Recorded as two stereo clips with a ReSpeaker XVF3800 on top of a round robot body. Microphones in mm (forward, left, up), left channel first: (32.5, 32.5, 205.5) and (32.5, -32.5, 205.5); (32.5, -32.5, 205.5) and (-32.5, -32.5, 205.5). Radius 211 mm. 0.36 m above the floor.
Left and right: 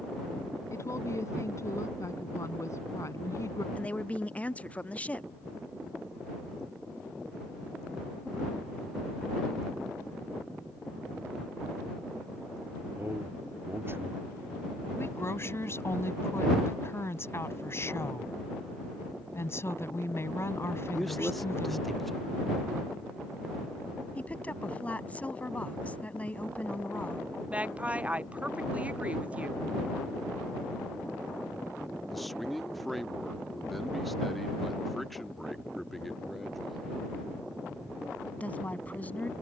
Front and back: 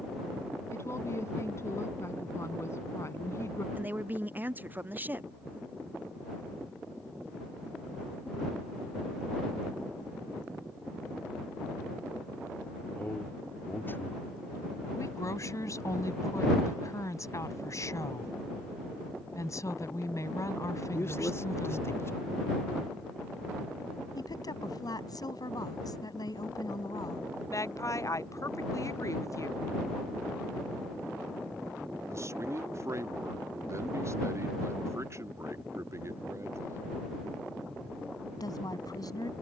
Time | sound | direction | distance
0.7 | a woman speaking | 50° left | ?
3.8 | a woman speaking | 140° left | ?
12.9 | a man speaking | 50° right | ?
15.0 | a woman speaking | 40° left | ?
20.9 | a man speaking | 5° left | ?
24.1 | a woman speaking | 20° left | ?
27.5 | a woman speaking | 25° right | ?
32.1 | a man speaking | straight behind | ?
38.4 | a woman speaking | 25° left | ?